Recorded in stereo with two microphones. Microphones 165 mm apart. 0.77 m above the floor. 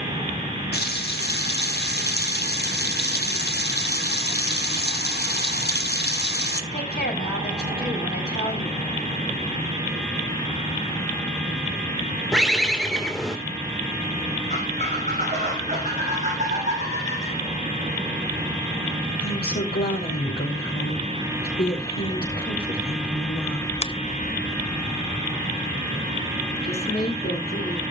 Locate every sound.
0.7 s a running tap: 85° left, 1.0 m
6.7 s a woman speaking: 80° left, 4.5 m
12.3 s a bird: centre (ahead or behind), 2 m
14.5 s a squeak: 50° right (ahead or behind), 6 m
19.2 s a woman speaking: 75° left (ahead or behind), 4.5 m
23.8 s a finger snap: 40° left (ahead or behind), 0.6 m
26.6 s a woman speaking: 70° left (ahead or behind), 2.5 m